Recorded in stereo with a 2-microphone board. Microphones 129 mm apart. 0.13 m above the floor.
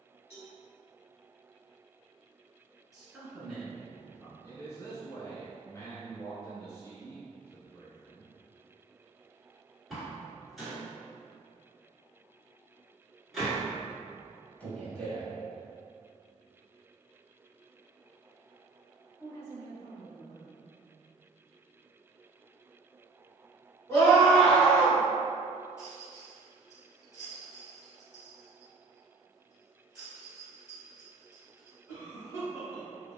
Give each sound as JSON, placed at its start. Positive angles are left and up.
{"t": 0.3, "sound": "a cowbell", "side_deg": 20, "distance_m": 1.9}
{"t": 2.9, "sound": "a man speaking", "side_deg": 0, "distance_m": 1.2}
{"t": 4.4, "sound": "a man speaking", "side_deg": 25, "distance_m": 1.7}
{"t": 9.9, "sound": "a door slam", "side_deg": 0, "distance_m": 1.4}
{"t": 14.6, "sound": "a man speaking", "side_deg": 15, "distance_m": 1.0}
{"t": 19.2, "sound": "a woman speaking", "side_deg": 20, "distance_m": 1.1}
{"t": 23.9, "sound": "a scream", "side_deg": 20, "distance_m": 2.0}
{"t": 25.8, "sound": "a rattle", "side_deg": 30, "distance_m": 1.5}
{"t": 31.9, "sound": "a cough", "side_deg": -25, "distance_m": 1.4}